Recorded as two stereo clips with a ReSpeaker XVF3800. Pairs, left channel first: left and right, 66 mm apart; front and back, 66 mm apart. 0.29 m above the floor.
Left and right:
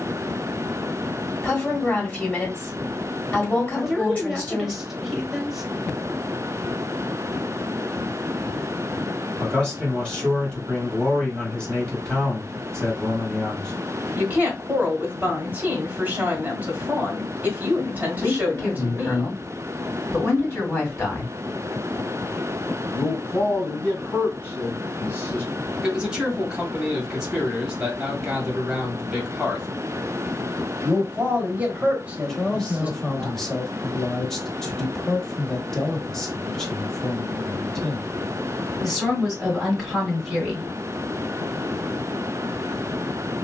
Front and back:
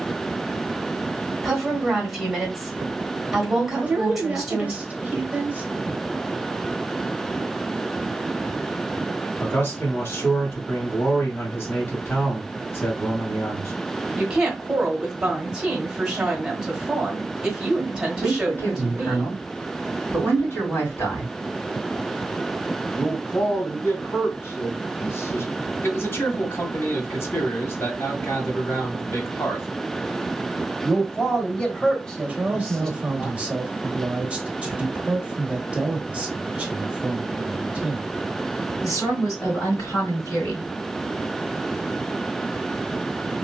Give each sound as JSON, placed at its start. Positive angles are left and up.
{"t": 1.4, "sound": "a woman speaking", "azimuth_deg": 95, "distance_m": 1.5}
{"t": 3.7, "sound": "a woman speaking", "azimuth_deg": -165, "distance_m": 0.9}
{"t": 9.4, "sound": "a man speaking", "azimuth_deg": 15, "distance_m": 1.6}
{"t": 14.2, "sound": "a woman speaking", "azimuth_deg": -110, "distance_m": 1.5}
{"t": 18.2, "sound": "a man speaking", "azimuth_deg": 30, "distance_m": 2.5}
{"t": 22.9, "sound": "a man speaking", "azimuth_deg": 30, "distance_m": 2.5}
{"t": 25.8, "sound": "a man speaking", "azimuth_deg": -20, "distance_m": 1.2}
{"t": 30.8, "sound": "a man speaking", "azimuth_deg": -60, "distance_m": 1.1}
{"t": 32.3, "sound": "a man speaking", "azimuth_deg": 160, "distance_m": 0.9}
{"t": 38.8, "sound": "a woman speaking", "azimuth_deg": 0, "distance_m": 1.8}